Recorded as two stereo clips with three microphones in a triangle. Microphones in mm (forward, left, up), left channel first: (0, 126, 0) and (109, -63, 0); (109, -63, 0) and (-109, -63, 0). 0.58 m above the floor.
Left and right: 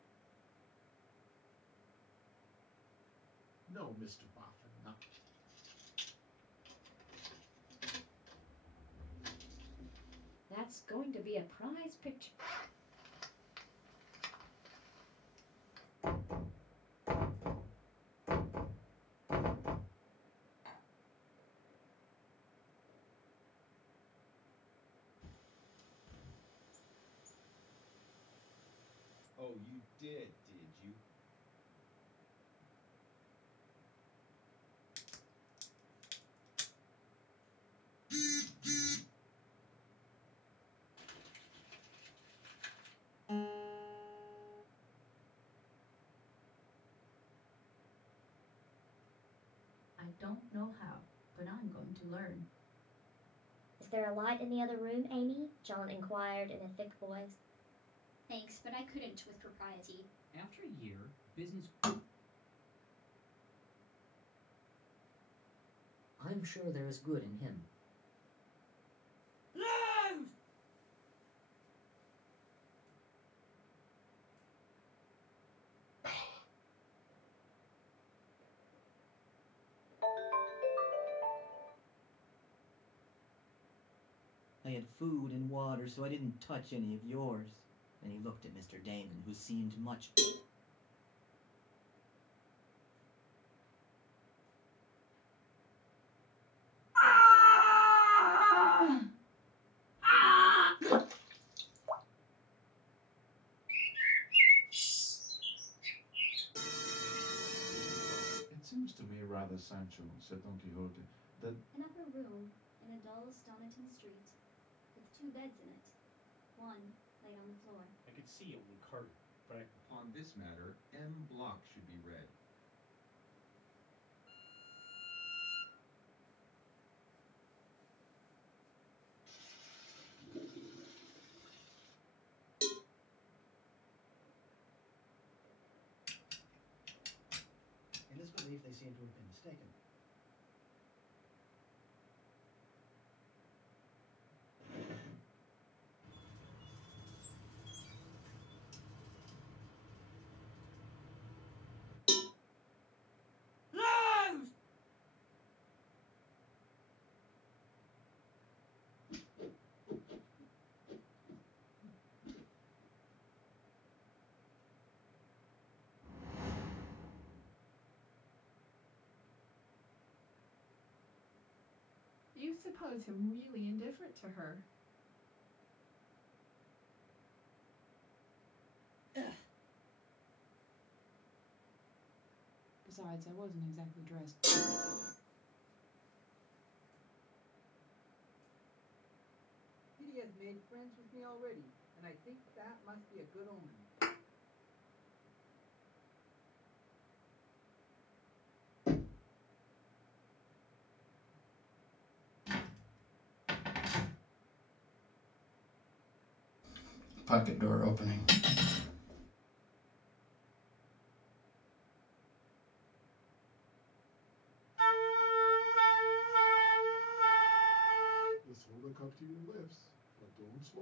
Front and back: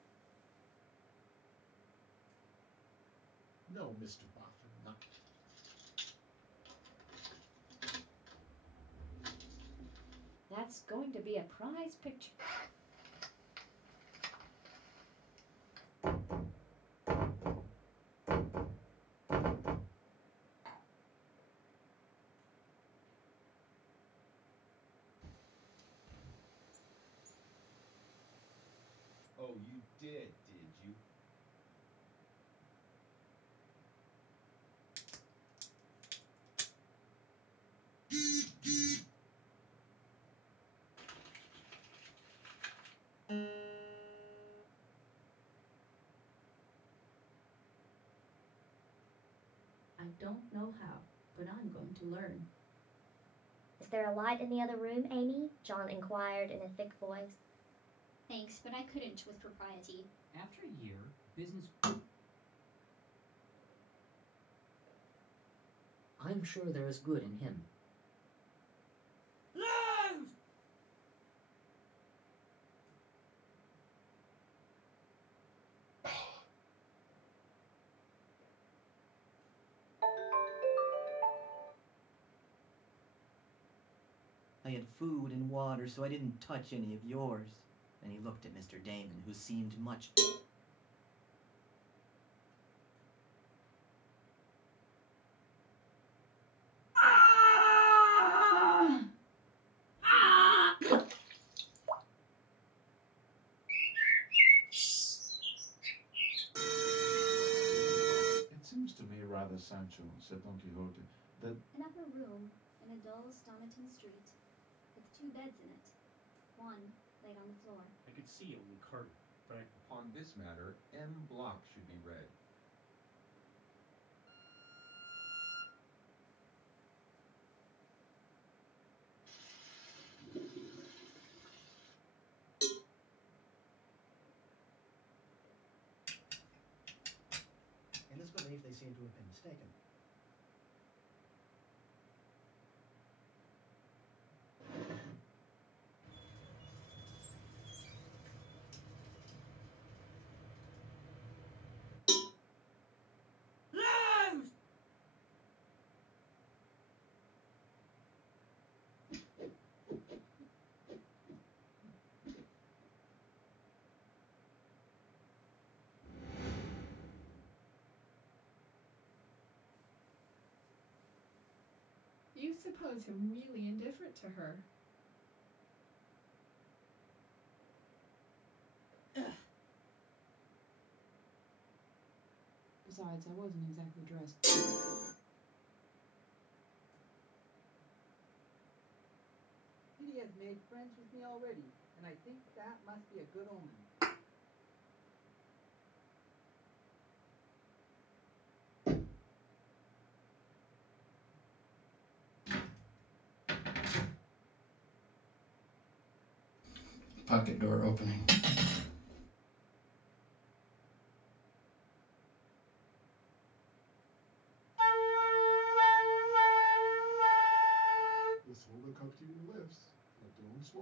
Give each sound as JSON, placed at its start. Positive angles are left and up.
{"t": 3.7, "sound": "a man speaking", "azimuth_deg": -160, "distance_m": 1.7}
{"t": 5.0, "sound": "keys jangling", "azimuth_deg": 170, "distance_m": 0.8}
{"t": 10.5, "sound": "a woman speaking", "azimuth_deg": 135, "distance_m": 0.9}
{"t": 12.4, "sound": "a zipper", "azimuth_deg": -150, "distance_m": 0.8}
{"t": 16.0, "sound": "knocking", "azimuth_deg": -120, "distance_m": 0.7}
{"t": 20.6, "sound": "tapping", "azimuth_deg": 120, "distance_m": 1.1}
{"t": 25.2, "sound": "a bird", "azimuth_deg": 140, "distance_m": 0.6}
{"t": 29.4, "sound": "a man speaking", "azimuth_deg": 75, "distance_m": 1.6}
{"t": 35.0, "sound": "a crack", "azimuth_deg": 100, "distance_m": 0.8}
{"t": 38.1, "sound": "a phone buzzing", "azimuth_deg": 125, "distance_m": 1.1}
{"t": 41.0, "sound": "crumpling", "azimuth_deg": 70, "distance_m": 1.4}
{"t": 43.3, "sound": "a guitar", "azimuth_deg": 55, "distance_m": 0.7}
{"t": 50.0, "sound": "a woman speaking", "azimuth_deg": 140, "distance_m": 1.7}
{"t": 53.8, "sound": "a woman speaking", "azimuth_deg": -100, "distance_m": 0.6}
{"t": 58.3, "sound": "a woman speaking", "azimuth_deg": -45, "distance_m": 1.1}
{"t": 60.3, "sound": "a man speaking", "azimuth_deg": 110, "distance_m": 1.6}
{"t": 61.8, "sound": "tapping", "azimuth_deg": -165, "distance_m": 1.2}
{"t": 66.2, "sound": "a man speaking", "azimuth_deg": -100, "distance_m": 0.9}
{"t": 69.5, "sound": "a shout", "azimuth_deg": 140, "distance_m": 1.0}
{"t": 76.0, "sound": "breathing", "azimuth_deg": 135, "distance_m": 1.8}
{"t": 80.0, "sound": "a ringtone", "azimuth_deg": 140, "distance_m": 1.2}
{"t": 84.6, "sound": "a man speaking", "azimuth_deg": 90, "distance_m": 0.7}
{"t": 90.2, "sound": "a cowbell", "azimuth_deg": -70, "distance_m": 0.6}
{"t": 97.0, "sound": "a scream", "azimuth_deg": 40, "distance_m": 1.6}
{"t": 100.8, "sound": "a splash", "azimuth_deg": -130, "distance_m": 0.5}
{"t": 103.7, "sound": "a bird", "azimuth_deg": 175, "distance_m": 1.4}
{"t": 106.5, "sound": "an alarm", "azimuth_deg": 115, "distance_m": 1.3}
{"t": 108.5, "sound": "a man speaking", "azimuth_deg": 170, "distance_m": 1.2}
{"t": 111.7, "sound": "a woman speaking", "azimuth_deg": 60, "distance_m": 1.4}
{"t": 118.1, "sound": "a man speaking", "azimuth_deg": 175, "distance_m": 1.2}
{"t": 119.8, "sound": "a man speaking", "azimuth_deg": 120, "distance_m": 1.7}
{"t": 124.3, "sound": "a violin", "azimuth_deg": 60, "distance_m": 0.8}
{"t": 129.3, "sound": "a toilet flushing", "azimuth_deg": 80, "distance_m": 1.4}
{"t": 132.6, "sound": "a cowbell", "azimuth_deg": -5, "distance_m": 0.5}
{"t": 136.1, "sound": "a camera shutter", "azimuth_deg": 80, "distance_m": 1.2}
{"t": 138.1, "sound": "a man speaking", "azimuth_deg": 75, "distance_m": 1.3}
{"t": 144.6, "sound": "a drawer", "azimuth_deg": -110, "distance_m": 0.6}
{"t": 146.0, "sound": "a squeak", "azimuth_deg": 45, "distance_m": 1.5}
{"t": 152.1, "sound": "a cowbell", "azimuth_deg": 60, "distance_m": 0.6}
{"t": 153.7, "sound": "a shout", "azimuth_deg": -160, "distance_m": 1.2}
{"t": 159.1, "sound": "a whoosh", "azimuth_deg": 135, "distance_m": 1.5}
{"t": 166.0, "sound": "a whoosh", "azimuth_deg": 15, "distance_m": 0.6}
{"t": 172.3, "sound": "a woman speaking", "azimuth_deg": -160, "distance_m": 1.4}
{"t": 179.1, "sound": "a gasp", "azimuth_deg": -20, "distance_m": 0.6}
{"t": 182.8, "sound": "a woman speaking", "azimuth_deg": -155, "distance_m": 0.6}
{"t": 184.4, "sound": "a chime", "azimuth_deg": 0, "distance_m": 1.2}
{"t": 190.0, "sound": "a man speaking", "azimuth_deg": -125, "distance_m": 0.7}
{"t": 194.0, "sound": "a thud", "azimuth_deg": 110, "distance_m": 1.0}
{"t": 198.9, "sound": "knocking", "azimuth_deg": 150, "distance_m": 1.1}
{"t": 202.5, "sound": "a cupboard door", "azimuth_deg": 25, "distance_m": 1.1}
{"t": 206.6, "sound": "a sliding door", "azimuth_deg": 45, "distance_m": 0.6}
{"t": 208.3, "sound": "cutlery clinking", "azimuth_deg": 135, "distance_m": 1.3}
{"t": 214.8, "sound": "a flute", "azimuth_deg": 125, "distance_m": 1.5}
{"t": 218.4, "sound": "a man speaking", "azimuth_deg": 60, "distance_m": 1.5}